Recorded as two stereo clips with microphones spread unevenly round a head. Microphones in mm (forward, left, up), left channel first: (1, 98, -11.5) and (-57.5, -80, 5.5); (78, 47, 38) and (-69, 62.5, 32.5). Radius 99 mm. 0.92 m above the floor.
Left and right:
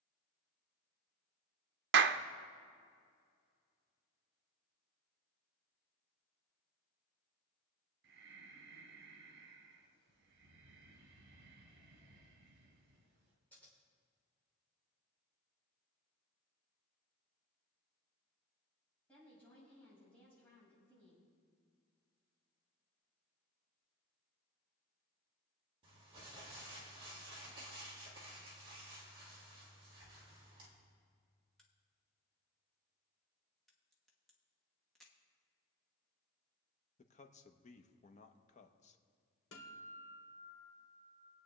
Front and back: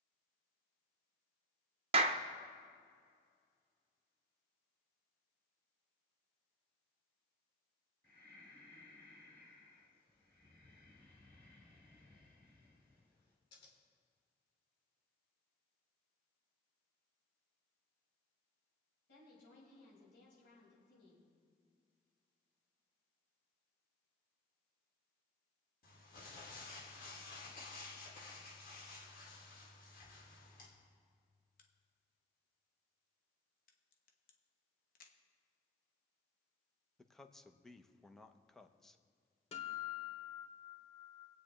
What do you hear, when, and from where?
1.9 s a clap: 135° right, 0.6 m
8.0 s breathing: 80° right, 2.5 m
13.5 s scissors: 10° right, 2.5 m
19.1 s a woman speaking: 10° right, 6 m
25.8 s crumpling: 40° right, 3 m
31.6 s a crack: 15° right, 1.2 m
37.0 s a man speaking: 85° left, 0.9 m
39.5 s a guitar: 40° left, 1.6 m